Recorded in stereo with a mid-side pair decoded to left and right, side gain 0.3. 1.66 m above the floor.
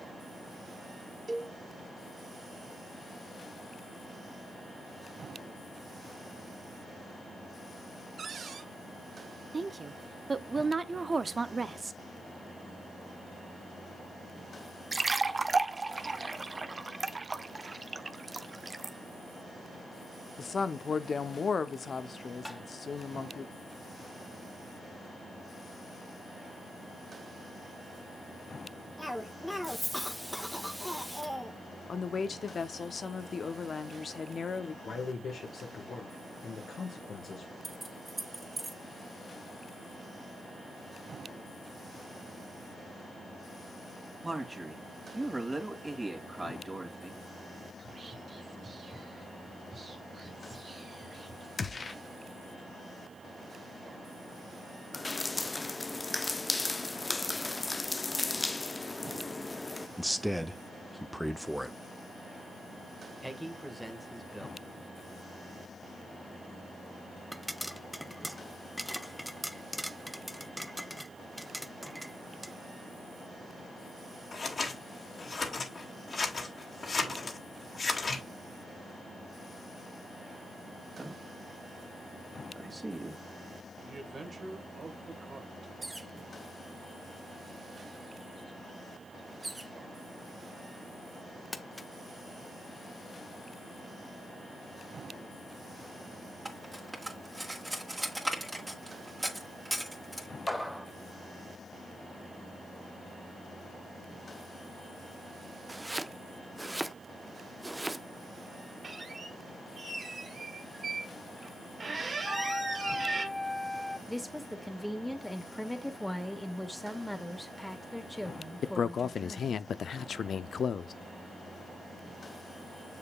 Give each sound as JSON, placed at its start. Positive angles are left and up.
{"t": 1.3, "sound": "a cowbell", "azimuth_deg": -25, "distance_m": 3.0}
{"t": 8.2, "sound": "a cupboard door", "azimuth_deg": -70, "distance_m": 0.9}
{"t": 9.5, "sound": "a woman speaking", "azimuth_deg": -40, "distance_m": 0.7}
{"t": 14.9, "sound": "a splash", "azimuth_deg": -35, "distance_m": 0.8}
{"t": 20.4, "sound": "a woman speaking", "azimuth_deg": 55, "distance_m": 0.9}
{"t": 22.4, "sound": "tapping", "azimuth_deg": 5, "distance_m": 2.0}
{"t": 29.0, "sound": "a cough", "azimuth_deg": 10, "distance_m": 1.7}
{"t": 31.9, "sound": "a woman speaking", "azimuth_deg": 60, "distance_m": 1.0}
{"t": 34.8, "sound": "a man speaking", "azimuth_deg": 70, "distance_m": 1.7}
{"t": 37.6, "sound": "keys jangling", "azimuth_deg": -25, "distance_m": 3.0}
{"t": 44.2, "sound": "a man speaking", "azimuth_deg": -25, "distance_m": 2.5}
{"t": 47.8, "sound": "whispering", "azimuth_deg": -55, "distance_m": 2.5}
{"t": 51.6, "sound": "a gunshot", "azimuth_deg": 50, "distance_m": 1.0}
{"t": 54.9, "sound": "dripping", "azimuth_deg": 30, "distance_m": 0.6}
{"t": 60.0, "sound": "a man speaking", "azimuth_deg": 0, "distance_m": 0.8}
{"t": 63.2, "sound": "a man speaking", "azimuth_deg": -5, "distance_m": 1.8}
{"t": 67.3, "sound": "a pop", "azimuth_deg": 0, "distance_m": 0.7}
{"t": 74.3, "sound": "scissors", "azimuth_deg": 50, "distance_m": 2.0}
{"t": 81.0, "sound": "a man speaking", "azimuth_deg": -30, "distance_m": 2.5}
{"t": 83.8, "sound": "a man speaking", "azimuth_deg": -55, "distance_m": 1.9}
{"t": 85.8, "sound": "a bird", "azimuth_deg": -20, "distance_m": 0.9}
{"t": 91.5, "sound": "crumpling", "azimuth_deg": 20, "distance_m": 0.9}
{"t": 96.5, "sound": "cutlery clinking", "azimuth_deg": -15, "distance_m": 2.5}
{"t": 100.5, "sound": "a clap", "azimuth_deg": 10, "distance_m": 2.5}
{"t": 105.7, "sound": "chopping", "azimuth_deg": -15, "distance_m": 0.5}
{"t": 108.8, "sound": "a squeak", "azimuth_deg": -55, "distance_m": 2.5}
{"t": 112.2, "sound": "a flute", "azimuth_deg": 0, "distance_m": 1.6}
{"t": 114.1, "sound": "a woman speaking", "azimuth_deg": 5, "distance_m": 2.0}
{"t": 118.6, "sound": "a man speaking", "azimuth_deg": 65, "distance_m": 0.5}